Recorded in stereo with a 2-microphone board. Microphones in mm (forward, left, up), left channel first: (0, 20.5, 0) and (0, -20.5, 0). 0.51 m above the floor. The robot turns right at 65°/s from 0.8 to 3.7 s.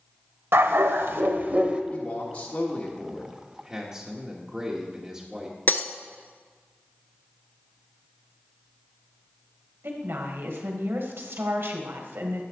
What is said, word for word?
He walked slowly aboard, handsome and grave in his white. Cygni is the nearest star to us, and it's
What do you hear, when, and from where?
0.5 s a dog barking: 95° right, 0.8 m; by 1.8 s 25° right, 0.8 m
1.9 s a man speaking: 95° left, 1.5 m; by 5.6 s 150° right, 1.5 m
5.7 s breaking glass: 50° left (ahead or behind), 0.6 m
9.8 s a woman speaking: 70° right (ahead or behind), 2 m